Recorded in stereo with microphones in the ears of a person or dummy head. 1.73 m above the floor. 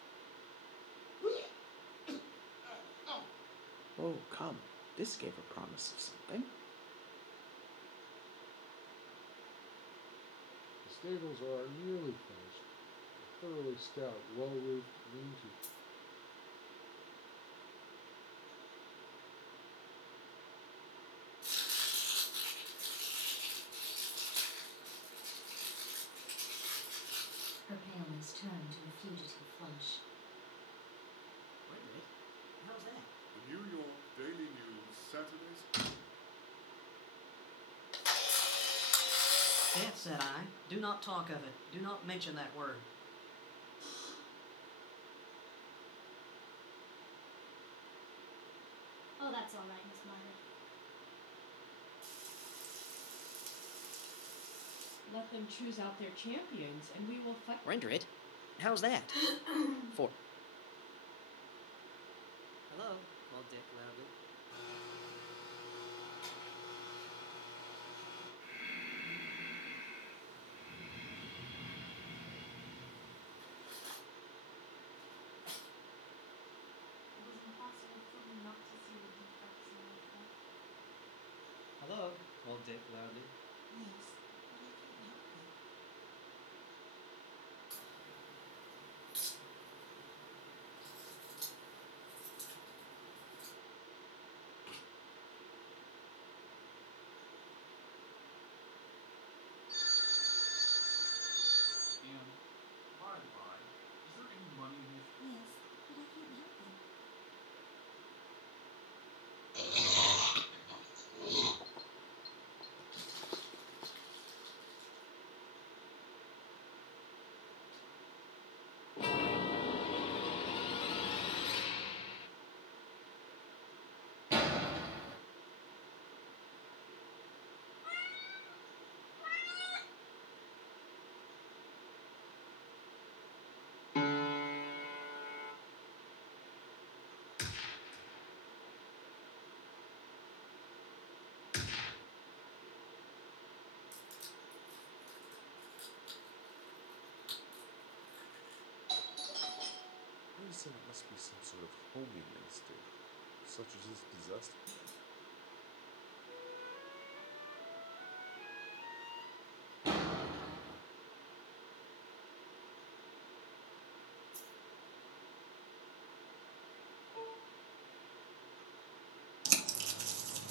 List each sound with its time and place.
1.2 s a shout: 10° left (ahead or behind), 1.8 m; by 3.3 s 5° right (ahead or behind), 3.5 m
4.0 s a woman speaking: 10° right (ahead or behind), 0.6 m
10.8 s a man speaking: 25° left (ahead or behind), 0.6 m
15.6 s a dropped coin: 35° left (ahead or behind), 2.5 m
21.4 s chopping: 20° right (ahead or behind), 4 m
27.7 s a woman speaking: 10° left (ahead or behind), 4 m
31.7 s a man speaking: 80° right, 1.3 m
33.3 s a man speaking: 45° right (ahead or behind), 0.9 m
35.7 s a door slam: 45° right (ahead or behind), 2.5 m
37.9 s a camera shutter: 55° left (ahead or behind), 2 m
39.7 s a man speaking: centre (ahead or behind), 1.5 m
43.8 s a buzzer: 20° right (ahead or behind), 6 m
49.2 s a woman speaking: 30° right (ahead or behind), 3.5 m
52.0 s frying: 35° right (ahead or behind), 1.5 m
55.1 s a woman speaking: 60° left (ahead or behind), 1.3 m
57.6 s a man speaking: 60° left (ahead or behind), 0.5 m
59.1 s throat clearing: 25° left (ahead or behind), 4 m
62.7 s a man speaking: 60° right (ahead or behind), 0.7 m
64.5 s a blender: 20° left (ahead or behind), 4 m
68.4 s breathing: 10° right (ahead or behind), 5.5 m
73.4 s cutlery clinking: 20° right (ahead or behind), 5.5 m
77.2 s a woman speaking: 10° left (ahead or behind), 4 m
81.8 s a man speaking: 45° left (ahead or behind), 1.7 m
83.7 s a woman speaking: 60° right (ahead or behind), 1.6 m
87.7 s a crack: centre (ahead or behind), 6 m
94.7 s writing: 10° left (ahead or behind), 4.5 m
99.7 s a phone ringing: 10° left (ahead or behind), 5.5 m
102.0 s a man speaking: 20° right (ahead or behind), 2.5 m
105.2 s a woman speaking: 30° left (ahead or behind), 3 m
109.5 s chewing: 25° right (ahead or behind), 5.5 m
111.6 s keys jangling: 20° left (ahead or behind), 1.0 m
112.9 s crumpling: 15° left (ahead or behind), 5.5 m
119.0 s a chime: 35° left (ahead or behind), 0.8 m
124.3 s a door slam: 15° right (ahead or behind), 2 m
127.8 s a cat meowing: 45° left (ahead or behind), 1.6 m
133.9 s a piano: 50° left (ahead or behind), 3 m
137.4 s a gunshot: 35° left (ahead or behind), 1.0 m
143.9 s crushing: 30° right (ahead or behind), 4.5 m
148.9 s a doorbell: 35° right (ahead or behind), 2.5 m
150.4 s a man speaking: 45° right (ahead or behind), 0.6 m
154.7 s a clunk: 80° right, 1.7 m
156.3 s a flute: 35° right (ahead or behind), 4 m
159.8 s a door slam: 20° right (ahead or behind), 0.8 m
164.3 s a dropped coin: 10° left (ahead or behind), 6 m
167.1 s dishes clattering: 20° left (ahead or behind), 3.5 m
169.4 s a bird: 90° right, 1.3 m